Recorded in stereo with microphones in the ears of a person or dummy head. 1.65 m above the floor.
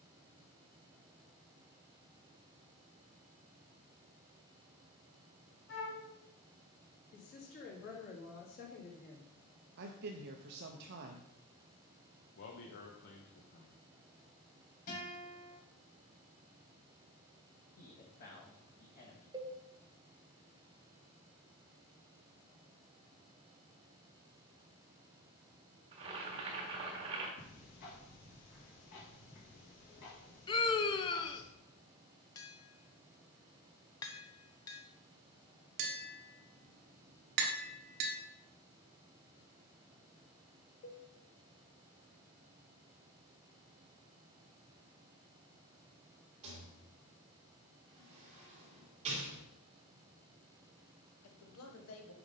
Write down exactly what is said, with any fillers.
His sister and brother-in-law seconded him. I've been here for some time. Well, the airplane. He had found the enemy.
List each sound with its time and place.
5.7 s a flute: 75° left (ahead or behind), 4.5 m
7.1 s a woman speaking: 50° left (ahead or behind), 2.5 m
9.8 s a man speaking: 55° right (ahead or behind), 0.8 m
12.4 s a man speaking: 55° left (ahead or behind), 1.2 m
14.9 s a guitar: 50° left (ahead or behind), 3 m
17.8 s a man speaking: 50° left (ahead or behind), 1.8 m
19.3 s a cowbell: 20° right (ahead or behind), 1.2 m
25.9 s boiling: 30° right (ahead or behind), 1.7 m
27.4 s ticking: 60° left (ahead or behind), 2.5 m
30.5 s a scream: 25° left (ahead or behind), 0.8 m
32.4 s tapping: 25° left (ahead or behind), 0.9 m
35.8 s tapping: 60° right (ahead or behind), 1.5 m
40.8 s a cowbell: 45° left (ahead or behind), 1.0 m
46.4 s a rattle: 35° right (ahead or behind), 3 m
51.2 s a woman speaking: 85° left, 1.5 m